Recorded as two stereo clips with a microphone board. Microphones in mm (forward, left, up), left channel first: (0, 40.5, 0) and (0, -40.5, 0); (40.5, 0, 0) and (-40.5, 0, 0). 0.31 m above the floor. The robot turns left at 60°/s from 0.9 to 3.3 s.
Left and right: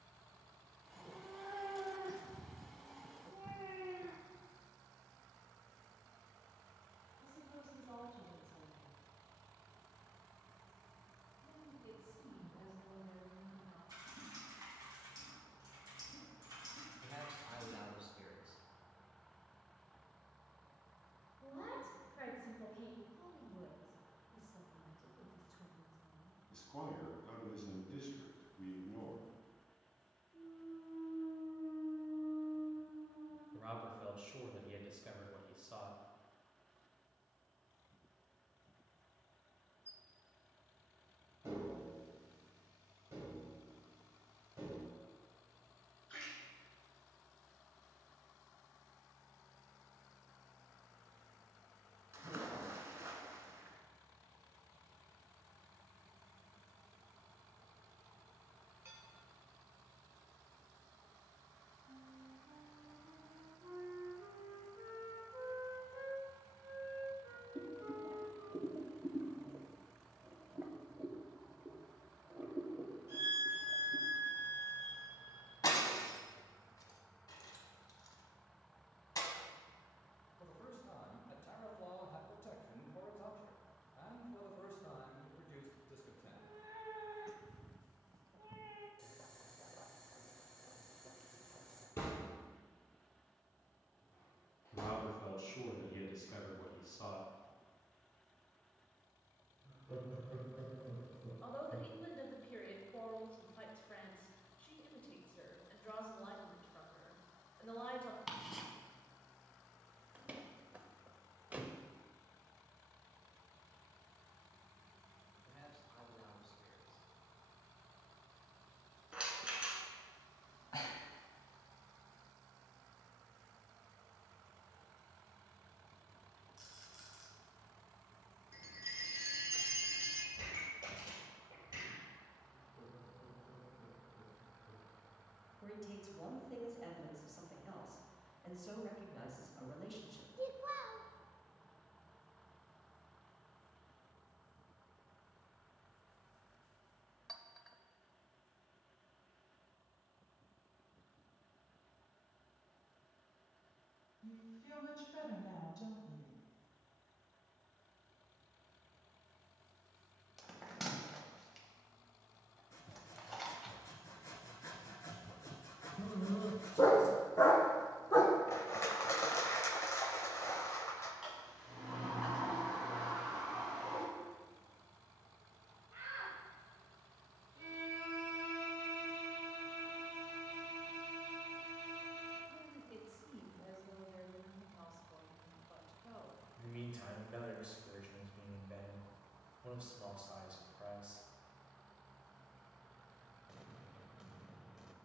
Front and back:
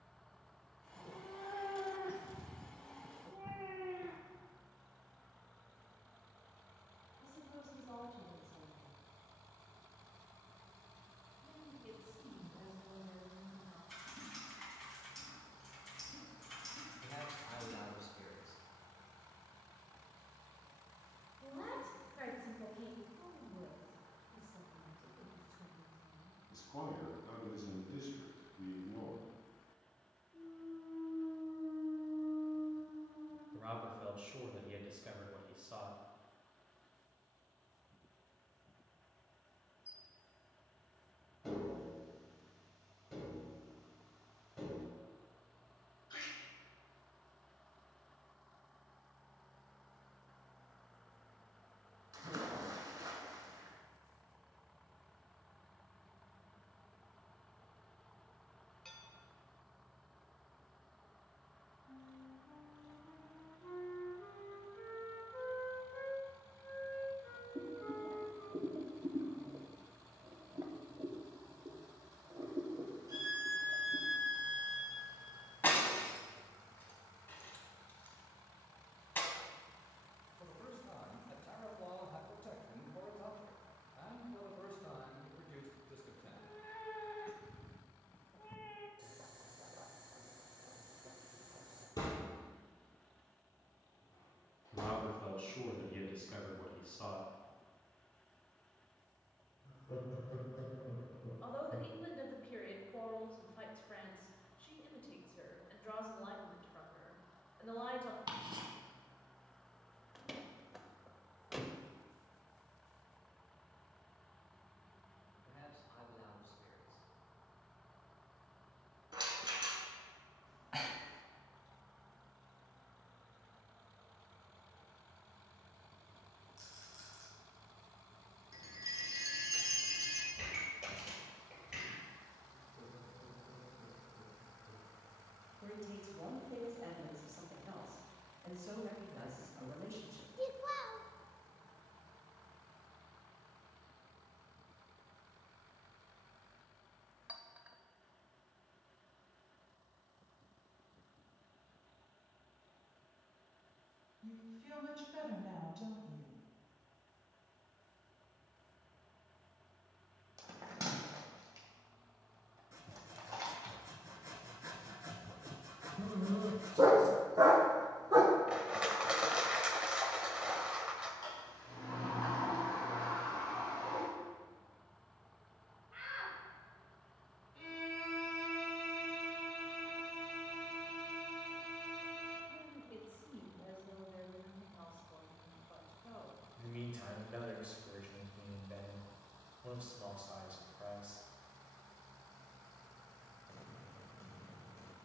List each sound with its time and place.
0.9 s a cat meowing: 15° left, 1.1 m; by 4.5 s 130° right, 1.1 m
7.2 s a woman speaking: 40° right, 2.5 m
11.4 s a woman speaking: 105° left, 1.9 m
13.9 s typing on a keyboard: 85° right, 3 m
17.0 s a man speaking: 20° right, 1.4 m
21.4 s a woman speaking: 55° left, 1.0 m
23.1 s a woman speaking: 175° right, 1.1 m
26.5 s a man speaking: 15° left, 1.7 m
30.3 s a clunk: 65° left, 1.8 m
33.5 s a man speaking: 140° right, 1.1 m
39.9 s a squeak: 130° left, 0.7 m
41.4 s tapping: 85° right, 2.0 m
46.1 s a splash: 15° left, 2.5 m
52.1 s a splash: 140° right, 0.8 m
58.9 s dishes clattering: 80° right, 0.9 m
61.9 s a flute: 65° right, 0.9 m
67.5 s boiling: 150° right, 0.6 m
73.1 s a violin: 145° right, 1.8 m
75.6 s breaking glass: 60° left, 0.9 m
80.4 s a man speaking: 55° left, 1.1 m
86.2 s a cat meowing: 60° right, 0.6 m
89.0 s boiling: 170° left, 1.6 m
92.0 s a thud: 30° left, 2.5 m
94.7 s a man speaking: 70° left, 1.8 m
99.6 s laughter: 25° right, 2 m
101.4 s a woman speaking: 45° left, 1.1 m
108.3 s ticking: straight behind, 0.9 m
110.2 s a door slam: 95° right, 0.5 m
115.5 s a man speaking: 10° left, 1.4 m
119.1 s a rattle: 165° right, 0.8 m
120.5 s breathing: 90° left, 0.7 m
126.6 s a rattle: 5° right, 1.9 m
128.5 s a chime: 140° right, 0.9 m
130.3 s a pop: 100° right, 3 m
132.5 s laughter: 30° left, 1.7 m
135.6 s a man speaking: straight behind, 1.6 m
140.4 s a child speaking: 90° right, 0.5 m
147.3 s a clink: 160° left, 0.5 m
154.2 s a woman speaking: 100° left, 2 m
160.4 s a bell: straight behind, 1.2 m
162.7 s sawing: 135° left, 1.0 m
166.0 s a dog barking: 140° left, 0.9 m
168.5 s crushing: 110° left, 0.6 m
171.2 s a sliding door: 15° right, 2.5 m
175.9 s a shout: 115° right, 1.9 m
177.6 s a violin: 75° right, 2 m
182.5 s a woman speaking: 5° left, 1.0 m
186.6 s a man speaking: 140° right, 1.1 m
193.5 s an explosion: 15° right, 0.6 m